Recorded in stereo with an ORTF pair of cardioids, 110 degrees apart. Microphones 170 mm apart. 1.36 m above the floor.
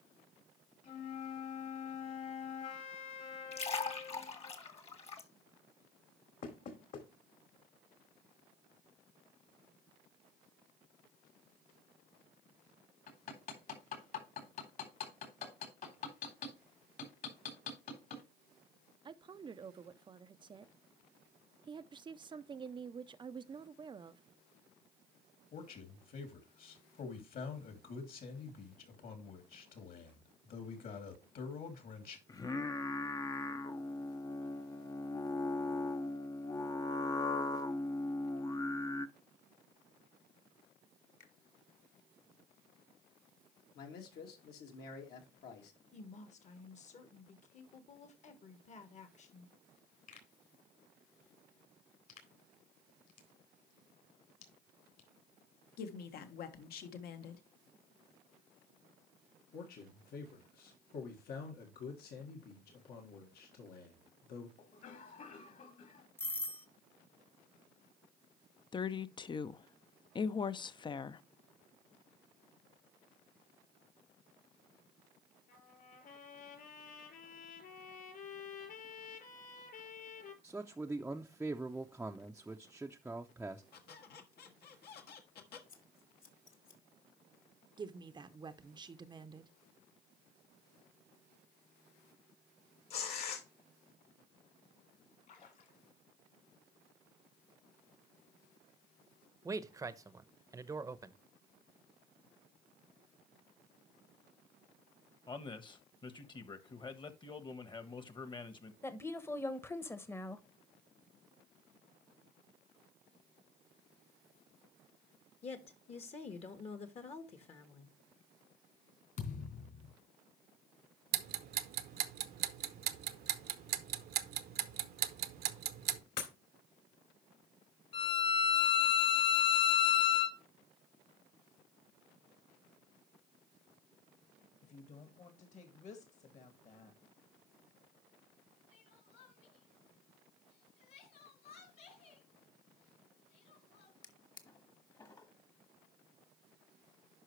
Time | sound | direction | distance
0.8 | a flute | 55° left | 3 m
3.5 | a splash | 35° left | 1.5 m
6.4 | knocking | 55° left | 2.5 m
13.1 | hammering | 60° left | 3.5 m
19.1 | a woman speaking | 30° right | 0.5 m
25.5 | a man speaking | 55° left | 3 m
32.3 | singing | 20° left | 0.7 m
41.2 | a finger snap | 50° left | 1.6 m
43.8 | a man speaking | 70° left | 2.5 m
45.9 | a woman speaking | 40° left | 1.5 m
50.1 | a pop | 55° left | 3.5 m
55.8 | a woman speaking | 65° left | 1.4 m
59.5 | a man speaking | 65° left | 1.7 m
64.6 | a cough | 50° left | 2.5 m
66.2 | a doorbell | 15° left | 0.8 m
68.7 | a woman speaking | 25° left | 0.6 m
75.5 | a trumpet | 55° left | 5 m
80.4 | a man speaking | 10° right | 0.6 m
83.7 | a squeak | 70° left | 1.7 m
85.7 | scissors | 55° left | 1.8 m
87.8 | a woman speaking | 25° right | 0.7 m
92.9 | tearing paper | 70° left | 4.5 m
95.3 | a splash | 55° left | 3.5 m
99.5 | a man speaking | 20° right | 0.8 m
105.3 | a man speaking | 25° left | 1.3 m
108.8 | a woman speaking | 15° left | 1.0 m
115.4 | a woman speaking | 40° left | 1.3 m
119.2 | a thud | 55° left | 3.5 m
121.1 | ticking | 65° right | 0.9 m
126.2 | breaking glass | 65° left | 2.5 m
127.9 | a violin | 30° left | 0.6 m
134.6 | a woman speaking | 45° left | 1.7 m
138.7 | crying | 70° left | 4.5 m
144.0 | a drawer | 25° left | 1.4 m